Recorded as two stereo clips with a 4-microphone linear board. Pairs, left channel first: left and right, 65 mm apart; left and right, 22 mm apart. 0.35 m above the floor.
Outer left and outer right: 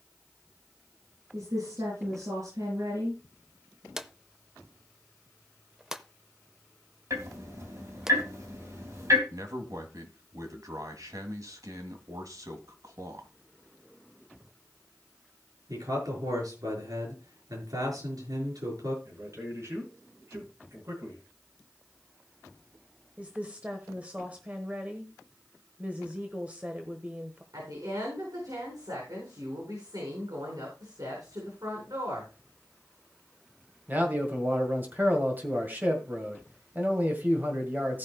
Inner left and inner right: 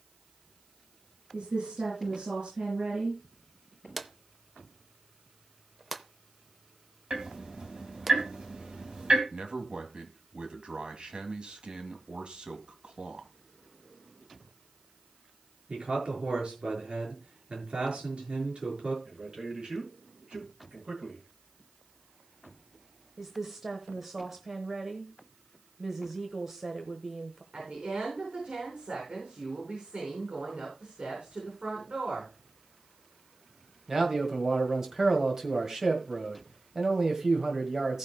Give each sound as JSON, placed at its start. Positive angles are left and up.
{"t": 1.3, "sound": "a woman speaking", "side_deg": -60, "distance_m": 9.0}
{"t": 4.0, "sound": "a drawer", "side_deg": -5, "distance_m": 0.6}
{"t": 7.1, "sound": "ticking", "side_deg": -50, "distance_m": 3.0}
{"t": 9.3, "sound": "a man speaking", "side_deg": -60, "distance_m": 2.0}
{"t": 15.7, "sound": "a man speaking", "side_deg": -70, "distance_m": 6.0}
{"t": 19.1, "sound": "a man speaking", "side_deg": -50, "distance_m": 4.5}
{"t": 23.2, "sound": "a woman speaking", "side_deg": -20, "distance_m": 1.1}
{"t": 27.5, "sound": "a woman speaking", "side_deg": -70, "distance_m": 4.5}
{"t": 33.9, "sound": "a man speaking", "side_deg": -30, "distance_m": 1.7}